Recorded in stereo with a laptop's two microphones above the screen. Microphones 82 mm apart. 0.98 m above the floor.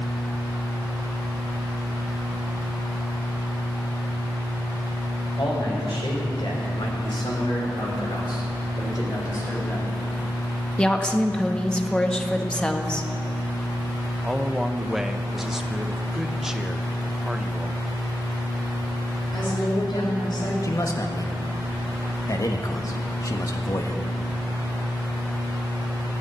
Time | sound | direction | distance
5.4 | a man speaking | 80° left | 5 m
10.8 | a woman speaking | 10° left (ahead or behind) | 1.3 m
14.2 | a man speaking | 5° right (ahead or behind) | 0.9 m
19.3 | a woman speaking | 75° left (ahead or behind) | 4 m
20.6 | a man speaking | 45° left (ahead or behind) | 1.4 m